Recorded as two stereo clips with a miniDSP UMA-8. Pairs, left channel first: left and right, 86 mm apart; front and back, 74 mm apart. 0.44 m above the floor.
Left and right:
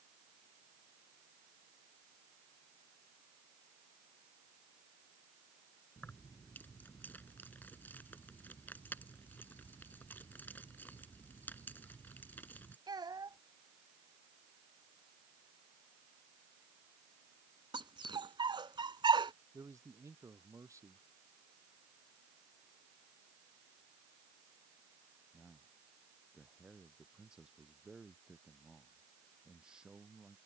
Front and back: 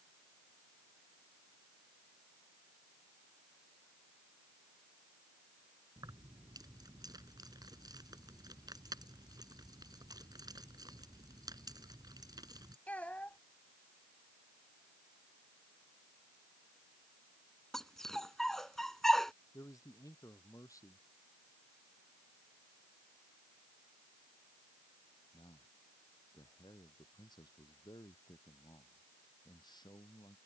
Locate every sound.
6.0 s keys jangling: 155° left
12.9 s a child speaking: 70° right
17.7 s a dog barking: 85° right
19.5 s a man speaking: 40° right
25.3 s a man speaking: 10° right